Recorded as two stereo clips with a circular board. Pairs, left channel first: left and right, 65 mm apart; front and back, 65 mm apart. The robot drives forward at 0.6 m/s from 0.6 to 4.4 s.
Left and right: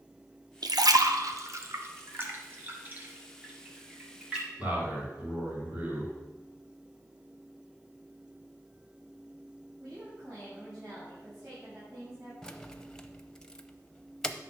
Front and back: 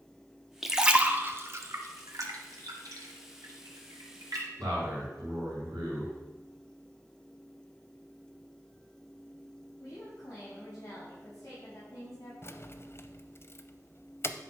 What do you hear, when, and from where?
0.6 s a splash: 90° right, 0.7 m; by 4.5 s 165° right, 2.5 m
4.6 s a man speaking: 160° right, 4.5 m
9.8 s a woman speaking: 45° right, 4 m
12.4 s keys jangling: 15° left, 0.6 m